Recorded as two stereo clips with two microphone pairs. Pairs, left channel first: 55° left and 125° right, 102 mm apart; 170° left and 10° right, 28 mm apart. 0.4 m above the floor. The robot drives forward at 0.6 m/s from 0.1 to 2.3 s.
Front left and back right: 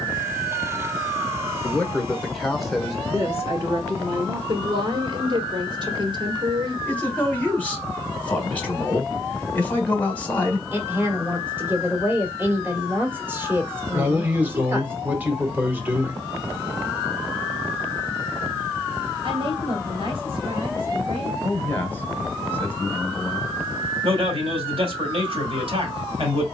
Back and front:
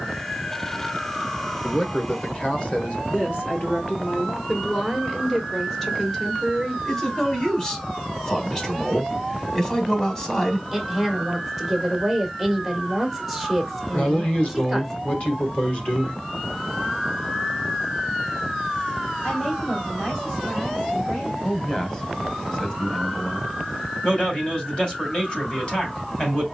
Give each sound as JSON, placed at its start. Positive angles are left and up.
{"t": 1.6, "sound": "a man speaking", "azimuth_deg": 115, "distance_m": 1.1}
{"t": 3.1, "sound": "a woman speaking", "azimuth_deg": -175, "distance_m": 2.5}
{"t": 4.5, "sound": "a woman speaking", "azimuth_deg": -130, "distance_m": 1.4}
{"t": 6.8, "sound": "a man speaking", "azimuth_deg": 120, "distance_m": 1.6}
{"t": 10.7, "sound": "a woman speaking", "azimuth_deg": -110, "distance_m": 1.3}
{"t": 13.9, "sound": "a man speaking", "azimuth_deg": 165, "distance_m": 1.3}
{"t": 19.2, "sound": "a woman speaking", "azimuth_deg": -135, "distance_m": 2.0}
{"t": 21.4, "sound": "a man speaking", "azimuth_deg": 115, "distance_m": 1.1}
{"t": 24.0, "sound": "a man speaking", "azimuth_deg": -145, "distance_m": 1.9}